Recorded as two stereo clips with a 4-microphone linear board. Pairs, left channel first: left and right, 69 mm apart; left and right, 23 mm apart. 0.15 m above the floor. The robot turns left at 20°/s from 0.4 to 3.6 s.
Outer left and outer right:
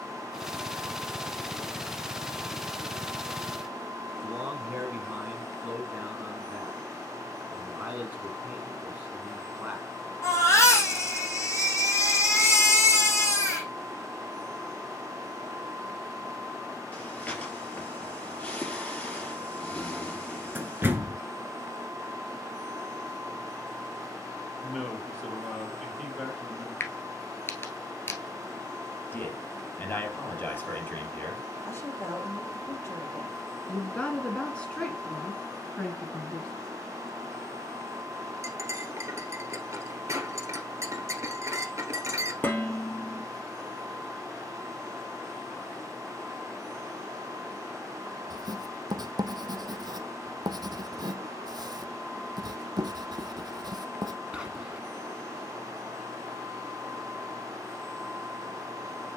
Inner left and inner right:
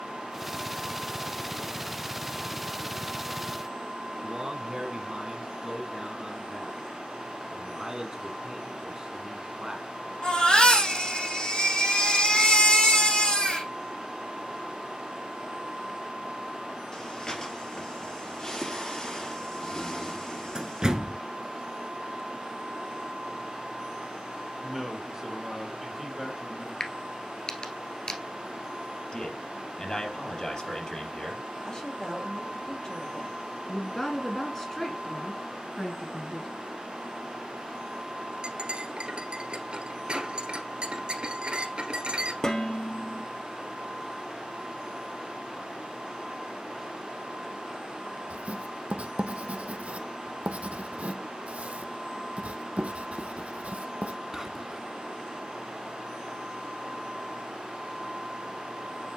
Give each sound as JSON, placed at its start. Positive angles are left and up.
{"t": 4.2, "sound": "a man speaking", "side_deg": -25, "distance_m": 1.2}
{"t": 10.2, "sound": "a baby crying", "side_deg": 45, "distance_m": 5.0}
{"t": 16.9, "sound": "breathing", "side_deg": 25, "distance_m": 3.0}
{"t": 20.6, "sound": "a door slam", "side_deg": -30, "distance_m": 1.2}
{"t": 24.6, "sound": "a man speaking", "side_deg": 0, "distance_m": 4.0}
{"t": 26.8, "sound": "a crack", "side_deg": 35, "distance_m": 1.4}
{"t": 29.1, "sound": "a man speaking", "side_deg": 30, "distance_m": 3.5}
{"t": 31.6, "sound": "a woman speaking", "side_deg": 35, "distance_m": 4.5}
{"t": 33.7, "sound": "a woman speaking", "side_deg": 20, "distance_m": 1.3}
{"t": 38.4, "sound": "cutlery clinking", "side_deg": -45, "distance_m": 1.4}
{"t": 42.4, "sound": "dishes clattering", "side_deg": 30, "distance_m": 2.0}
{"t": 48.3, "sound": "writing", "side_deg": -85, "distance_m": 0.8}
{"t": 54.3, "sound": "whispering", "side_deg": -15, "distance_m": 1.0}